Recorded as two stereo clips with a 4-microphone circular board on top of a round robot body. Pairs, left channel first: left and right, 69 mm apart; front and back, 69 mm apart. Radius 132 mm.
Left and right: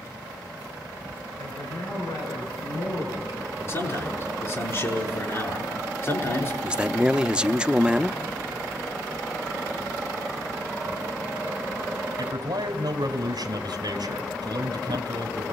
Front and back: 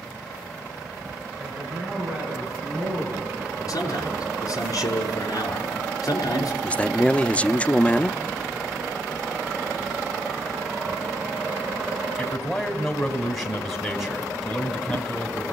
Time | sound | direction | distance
1.4 | a man speaking | 100° left | 7 m
3.7 | a man speaking | 35° left | 6.5 m
6.6 | a man speaking | 40° right | 1.0 m
12.2 | a man speaking | 85° right | 3 m